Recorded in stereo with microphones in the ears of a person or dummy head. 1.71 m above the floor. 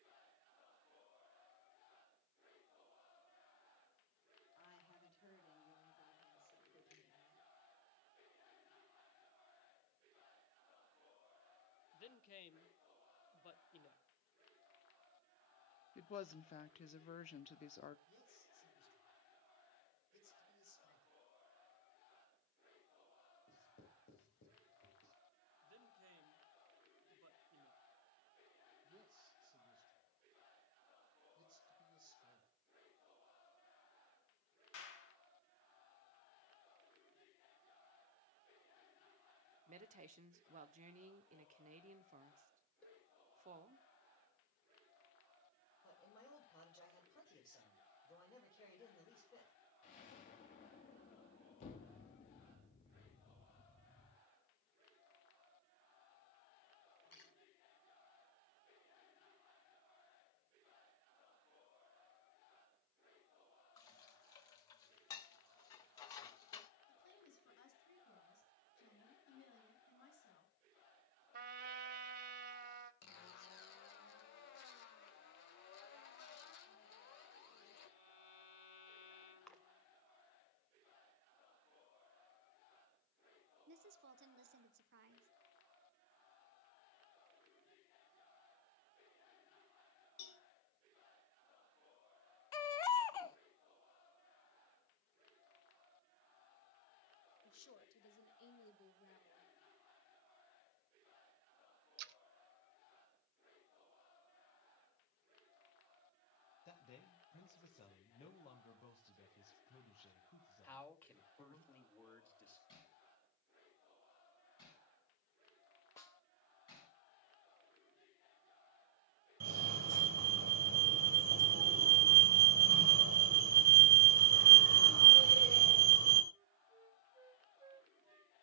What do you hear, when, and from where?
4.5 s a woman speaking: 40° left (ahead or behind), 4.5 m; by 7.5 s 25° left (ahead or behind), 6 m
6.9 s a finger snap: 80° left, 7.5 m
11.9 s a man speaking: 45° left (ahead or behind), 1.2 m
15.9 s a woman speaking: 40° left (ahead or behind), 0.8 m
18.1 s a man speaking: 75° left (ahead or behind), 4.5 m
23.5 s writing: 80° left, 7.5 m
25.6 s a man speaking: 80° right, 1.4 m
28.8 s a man speaking: 25° right (ahead or behind), 2.5 m
34.7 s a clap: 75° left (ahead or behind), 4 m
39.7 s a woman speaking: 40° right (ahead or behind), 1.0 m
42.8 s a cowbell: 5° left (ahead or behind), 1.6 m
45.8 s a man speaking: 25° left (ahead or behind), 8 m
49.8 s an explosion: 30° left (ahead or behind), 1.3 m
51.6 s an explosion: 40° left (ahead or behind), 1.8 m
57.0 s cutlery clinking: 60° left (ahead or behind), 9 m
63.8 s dishes clattering: 20° left (ahead or behind), 1.1 m
66.9 s a woman speaking: 65° left (ahead or behind), 8.5 m
71.3 s a trumpet: 55° right (ahead or behind), 1.4 m
73.0 s a zipper: 65° left (ahead or behind), 2 m
77.9 s a violin: 45° left (ahead or behind), 3.5 m
79.5 s a splash: 5° left (ahead or behind), 0.8 m
83.7 s a woman speaking: 60° right (ahead or behind), 1.2 m
90.2 s a cowbell: 65° left (ahead or behind), 3.5 m
92.5 s a baby crying: 20° left (ahead or behind), 0.8 m
97.4 s a woman speaking: 85° left, 2.5 m
102.0 s a splash: 65° right (ahead or behind), 0.7 m
106.7 s a man speaking: 40° left (ahead or behind), 2 m
110.6 s a man speaking: 10° left (ahead or behind), 2.5 m
112.7 s hammering: 25° left (ahead or behind), 10 m
116.0 s a snare drum: 15° left (ahead or behind), 1.3 m
119.4 s a fire alarm: 55° right (ahead or behind), 2.5 m
126.3 s a flute: 25° right (ahead or behind), 1.0 m